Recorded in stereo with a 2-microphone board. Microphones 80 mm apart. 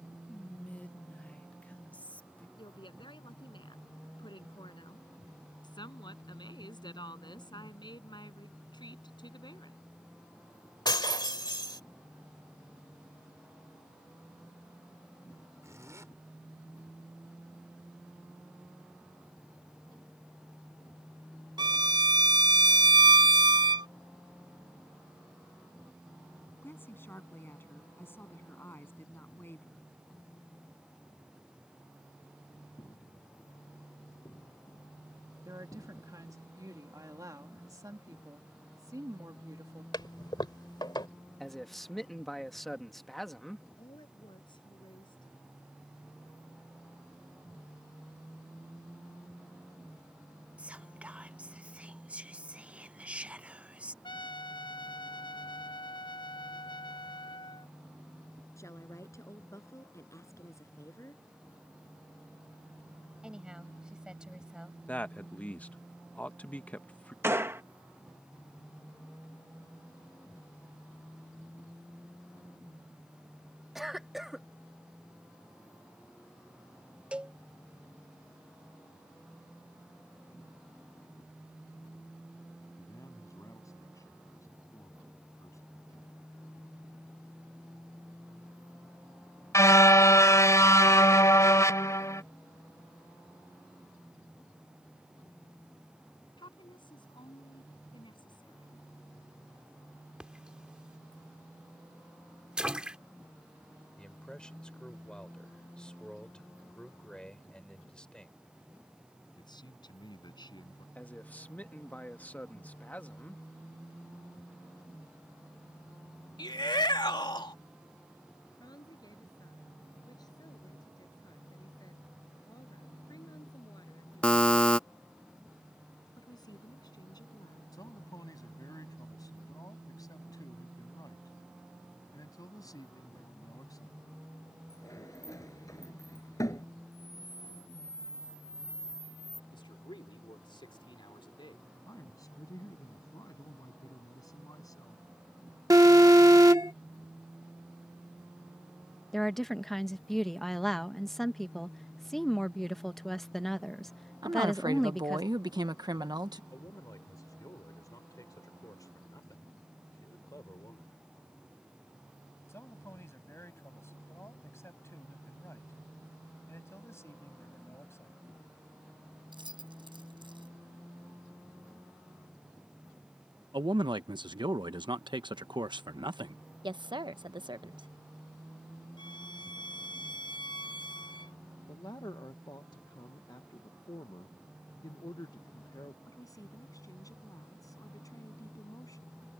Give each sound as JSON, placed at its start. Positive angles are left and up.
{"t": 0.3, "sound": "whispering", "side_deg": 15}
{"t": 2.6, "sound": "a woman speaking", "side_deg": 90}
{"t": 5.6, "sound": "a woman speaking", "side_deg": 65}
{"t": 10.8, "sound": "breaking glass", "side_deg": 65}
{"t": 15.6, "sound": "a zipper", "side_deg": -40}
{"t": 21.6, "sound": "a violin", "side_deg": -65}
{"t": 26.6, "sound": "a woman speaking", "side_deg": 25}
{"t": 32.8, "sound": "footsteps", "side_deg": 40}
{"t": 35.5, "sound": "a woman speaking", "side_deg": -45}
{"t": 39.9, "sound": "a toilet flushing", "side_deg": 65}
{"t": 41.4, "sound": "a man speaking", "side_deg": 0}
{"t": 43.8, "sound": "a woman speaking", "side_deg": 75}
{"t": 50.6, "sound": "whispering", "side_deg": -15}
{"t": 54.0, "sound": "a trumpet", "side_deg": 75}
{"t": 58.6, "sound": "a woman speaking", "side_deg": 40}
{"t": 63.2, "sound": "a woman speaking", "side_deg": -10}
{"t": 64.9, "sound": "a man speaking", "side_deg": 20}
{"t": 67.2, "sound": "a gunshot", "side_deg": -30}
{"t": 73.8, "sound": "a cough", "side_deg": -5}
{"t": 77.1, "sound": "a cowbell", "side_deg": -15}
{"t": 82.8, "sound": "a man speaking", "side_deg": 40}
{"t": 89.5, "sound": "a car horn", "side_deg": 40}
{"t": 96.4, "sound": "a woman speaking", "side_deg": 80}
{"t": 100.2, "sound": "a splash", "side_deg": -10}
{"t": 104.0, "sound": "a man speaking", "side_deg": 10}
{"t": 109.3, "sound": "a man speaking", "side_deg": 65}
{"t": 111.0, "sound": "a man speaking", "side_deg": 20}
{"t": 116.4, "sound": "a shout", "side_deg": 70}
{"t": 118.6, "sound": "a woman speaking", "side_deg": 55}
{"t": 124.2, "sound": "a buzzer", "side_deg": 15}
{"t": 126.2, "sound": "a woman speaking", "side_deg": 55}
{"t": 127.7, "sound": "a man speaking", "side_deg": 50}
{"t": 134.7, "sound": "a sliding door", "side_deg": 45}
{"t": 136.9, "sound": "a camera shutter", "side_deg": 65}
{"t": 139.5, "sound": "a man speaking", "side_deg": 85}
{"t": 141.8, "sound": "a man speaking", "side_deg": 50}
{"t": 145.7, "sound": "an alarm", "side_deg": -45}
{"t": 149.1, "sound": "a woman speaking", "side_deg": 5}
{"t": 154.2, "sound": "a woman speaking", "side_deg": -60}
{"t": 156.5, "sound": "a man speaking", "side_deg": 50}
{"t": 162.5, "sound": "a man speaking", "side_deg": 35}
{"t": 169.3, "sound": "keys jangling", "side_deg": -85}
{"t": 173.5, "sound": "a man speaking", "side_deg": -70}
{"t": 176.6, "sound": "a woman speaking", "side_deg": -75}
{"t": 179.0, "sound": "a violin", "side_deg": 70}
{"t": 181.7, "sound": "a man speaking", "side_deg": 60}
{"t": 186.1, "sound": "a woman speaking", "side_deg": 45}